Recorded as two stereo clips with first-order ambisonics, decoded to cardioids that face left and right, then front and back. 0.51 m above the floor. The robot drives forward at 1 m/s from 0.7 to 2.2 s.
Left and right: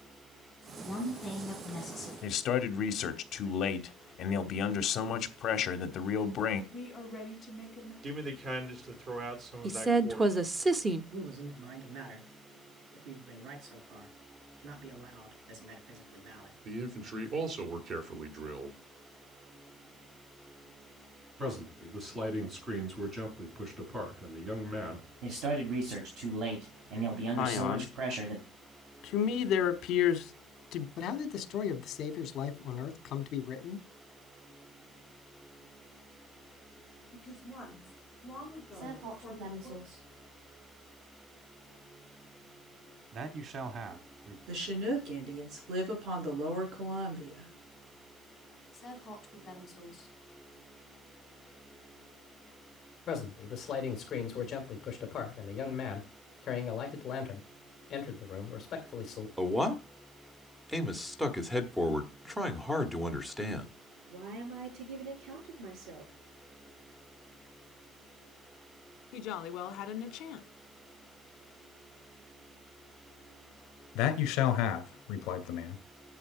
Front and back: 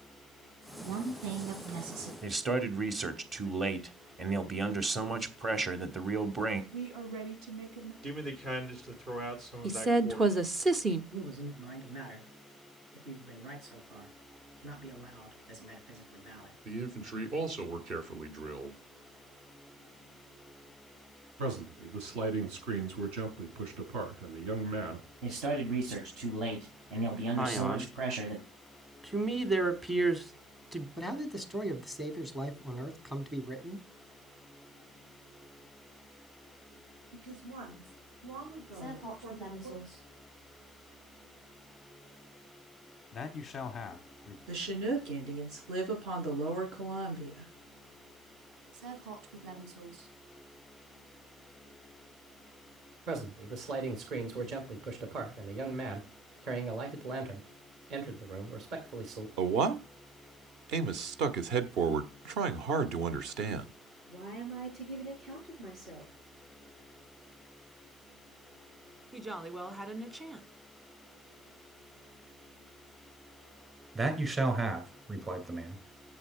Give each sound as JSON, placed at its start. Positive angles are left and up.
{"t": 0.8, "sound": "a woman speaking", "azimuth_deg": -175, "distance_m": 4.0}
{"t": 2.2, "sound": "a man speaking", "azimuth_deg": 115, "distance_m": 1.1}
{"t": 6.7, "sound": "a woman speaking", "azimuth_deg": 175, "distance_m": 5.0}
{"t": 8.0, "sound": "a man speaking", "azimuth_deg": -130, "distance_m": 1.7}
{"t": 9.6, "sound": "a woman speaking", "azimuth_deg": -135, "distance_m": 0.7}
{"t": 11.1, "sound": "a man speaking", "azimuth_deg": -125, "distance_m": 8.0}
{"t": 16.6, "sound": "a man speaking", "azimuth_deg": -135, "distance_m": 1.9}
{"t": 21.4, "sound": "a man speaking", "azimuth_deg": -160, "distance_m": 5.5}
{"t": 25.2, "sound": "a man speaking", "azimuth_deg": -130, "distance_m": 3.0}
{"t": 27.4, "sound": "a man speaking", "azimuth_deg": 105, "distance_m": 1.2}
{"t": 31.0, "sound": "a man speaking", "azimuth_deg": 100, "distance_m": 1.2}
{"t": 37.1, "sound": "a woman speaking", "azimuth_deg": 175, "distance_m": 6.0}
{"t": 38.7, "sound": "a woman speaking", "azimuth_deg": -110, "distance_m": 3.5}
{"t": 43.1, "sound": "a man speaking", "azimuth_deg": -50, "distance_m": 1.0}
{"t": 44.5, "sound": "a woman speaking", "azimuth_deg": -135, "distance_m": 6.5}
{"t": 48.7, "sound": "a woman speaking", "azimuth_deg": 170, "distance_m": 4.5}
{"t": 53.1, "sound": "a man speaking", "azimuth_deg": 140, "distance_m": 2.0}
{"t": 59.4, "sound": "a man speaking", "azimuth_deg": -175, "distance_m": 1.1}
{"t": 64.1, "sound": "a woman speaking", "azimuth_deg": -120, "distance_m": 7.5}
{"t": 69.1, "sound": "a woman speaking", "azimuth_deg": 100, "distance_m": 1.2}
{"t": 74.0, "sound": "a man speaking", "azimuth_deg": 110, "distance_m": 2.0}